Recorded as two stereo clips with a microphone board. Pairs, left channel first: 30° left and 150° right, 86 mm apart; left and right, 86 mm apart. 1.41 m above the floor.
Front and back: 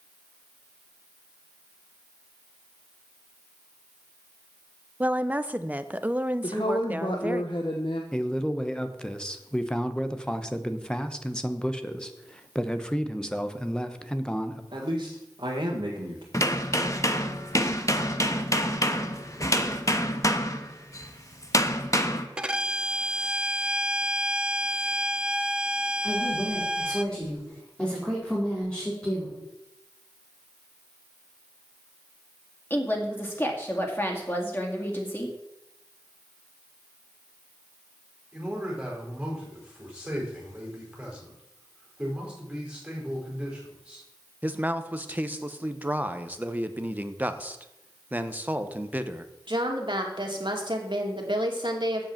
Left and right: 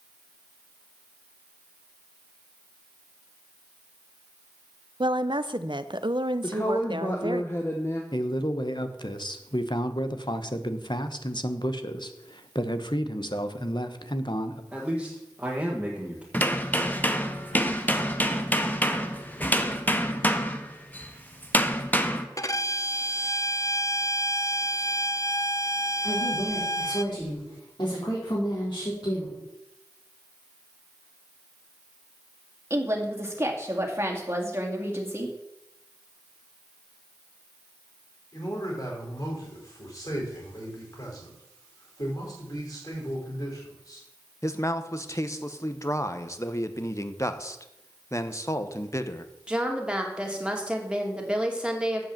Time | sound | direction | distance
5.0 | a woman speaking | 80° right | 0.7 m
6.4 | a woman speaking | 30° left | 1.1 m
8.1 | a man speaking | 110° left | 1.0 m
14.7 | a man speaking | 165° right | 1.9 m
16.3 | hammering | 35° left | 0.8 m
22.4 | a violin | 135° left | 0.5 m
26.0 | a woman speaking | 110° left | 4 m
32.7 | a woman speaking | 35° right | 2 m
38.3 | a man speaking | 130° left | 4.5 m
44.4 | a man speaking | 140° left | 1.0 m
49.5 | a woman speaking | 170° right | 2 m